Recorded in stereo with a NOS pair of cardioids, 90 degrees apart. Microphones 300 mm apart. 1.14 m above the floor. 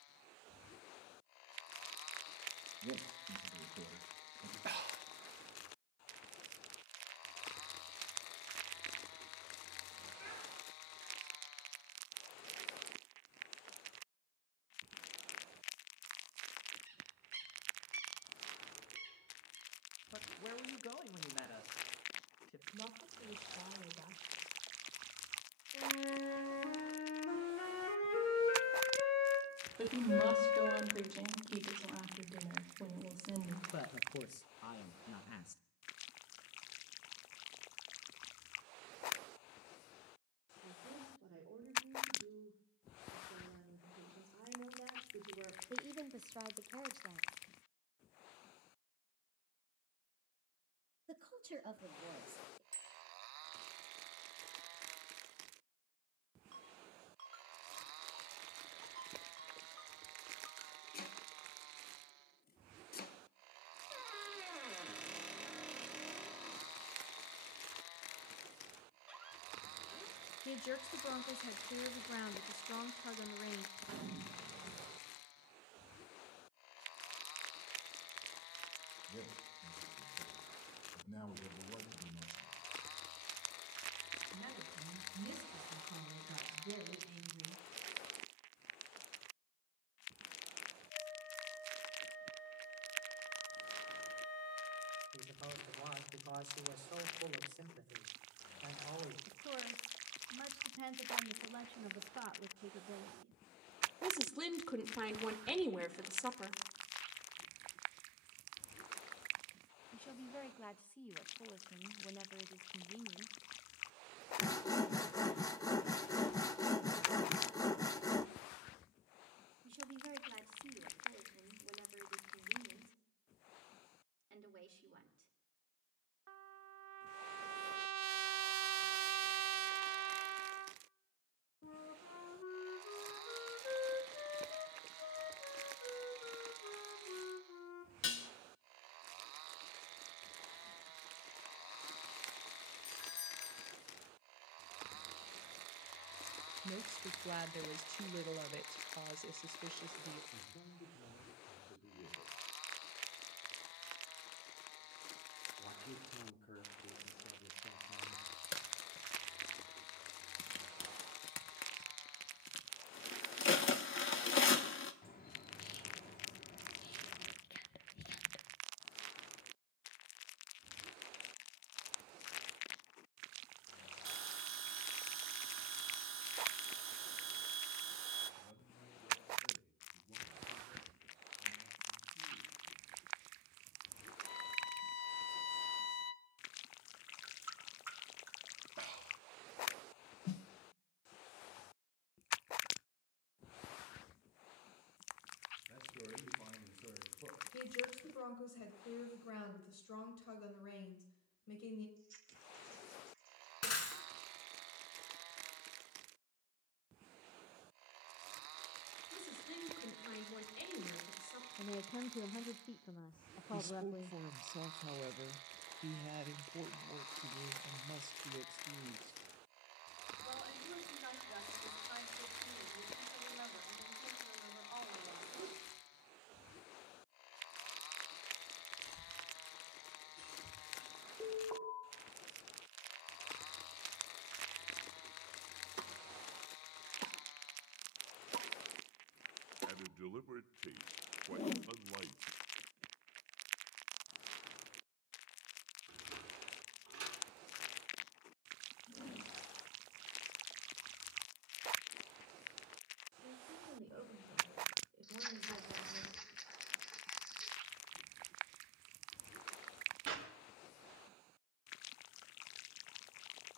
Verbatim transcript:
But where were you going when you met us? Tip- Not that I was shy or bashful. But you must go on preaching. Keep it till after dinner when it will send you. But of course, I am not asked. This is what I ordered you to do. I know that, but you were. They even bestride the carriage dance. The culture of the woods. He had jerked the Broncos' head clear of the ground with a strong tug on the rein. Yes. Now we have the right to do nothing. Another time, Mistress McConnell got very angry. He supposed it was because she was so full of sympathy and always. Of course, much depends upon the selection of the spot with capability. Missus Lynde couldn't find one anywhere for the supper. We shall be very glad to see you at Fullerton whenever it is convenient. We shall be very glad to see you at Fullerton whenever it is convenient. And away she went. Noakes was glad there was too little of it to cause a suspicious deal. Watch your tongue, Kirk, He jerks the Broncos' head clear of the ground with a strong tug on the reins, making the... Missus Lynde couldn't find one anywhere but something. And they had come to a hundred feet from us. I called he roughly. Spoke for himself, however. He had important work to do and must be excused. Well, as you are too nice to us at this time fifteen, we can remember, and we can remember all our lives. A deliberate taste, quite unlike.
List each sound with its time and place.
2.8 s a man speaking: 45° right, 1.2 m
4.7 s breathing: 35° right, 1.5 m
10.2 s a child speaking: 70° left, 8 m
16.9 s a bird: 10° right, 3.5 m
20.1 s a man speaking: 50° left, 1.3 m
22.7 s a woman speaking: 20° right, 4 m
25.7 s a flute: 65° left, 6 m
29.8 s a woman speaking: 5° right, 3 m
33.7 s a man speaking: 55° left, 1.0 m
40.6 s a woman speaking: 65° right, 3 m
45.7 s a woman speaking: 15° right, 0.8 m
51.1 s a woman speaking: 25° right, 2 m
52.7 s a bicycle bell: 10° right, 7.5 m
56.5 s a ringtone: 50° right, 5 m
60.9 s chopping: 30° left, 0.8 m
63.9 s a squeak: 5° right, 1.2 m
70.5 s a woman speaking: 45° left, 0.8 m
73.8 s a gunshot: 50° right, 1.1 m
79.1 s a man speaking: 20° left, 5 m
84.3 s a woman speaking: 60° right, 4.5 m
90.9 s a flute: 55° left, 4.5 m
95.1 s a man speaking: 50° right, 3.5 m
99.3 s a woman speaking: 65° right, 0.9 m
104.0 s a woman speaking: straight ahead, 2 m
109.9 s a woman speaking: 5° left, 0.9 m
114.4 s sawing: 10° left, 0.6 m
119.6 s a woman speaking: 40° right, 2.5 m
126.3 s a trumpet: 65° right, 0.5 m
131.6 s a flute: 45° left, 1.6 m
138.0 s dishes clattering: 45° left, 1.1 m
142.8 s a doorbell: 45° left, 1.6 m
146.6 s a woman speaking: 30° right, 0.8 m
150.3 s a man speaking: 45° left, 3 m
155.6 s a man speaking: 30° left, 2.5 m
158.4 s a crack: 40° left, 1.3 m
165.0 s a bird: 30° left, 1.5 m
167.4 s whispering: 35° left, 0.7 m
174.1 s a bell: 45° right, 0.8 m
178.4 s a man speaking: 35° left, 6 m
181.5 s a finger snap: 45° right, 6 m
184.2 s a violin: 55° left, 0.8 m
187.1 s a running tap: 5° right, 1.2 m
188.8 s breathing: 50° right, 1.8 m
190.2 s a snare drum: 65° left, 0.6 m
195.7 s a man speaking: 10° left, 9 m
197.5 s a woman speaking: 70° left, 5 m
202.0 s scissors: 40° right, 1.8 m
203.6 s breaking glass: 55° left, 5.5 m
209.1 s a woman speaking: 50° left, 4.5 m
211.6 s a woman speaking: 15° left, 0.6 m
213.5 s a woman speaking: 25° right, 0.6 m
220.2 s a woman speaking: 50° right, 4 m
225.3 s a sneeze: 25° right, 6 m
228.8 s a cough: 45° left, 4 m
231.2 s an alarm: 10° left, 4 m
235.8 s a pop: 35° right, 1.2 m
239.6 s a man speaking: 55° right, 0.6 m
241.3 s a whoosh: 20° left, 0.8 m
245.9 s a sliding door: 50° right, 4 m
248.9 s a whoosh: 15° left, 8.5 m
253.2 s a woman speaking: 40° right, 4 m
255.0 s scissors: 5° right, 1.4 m
260.1 s a clap: 50° right, 3.5 m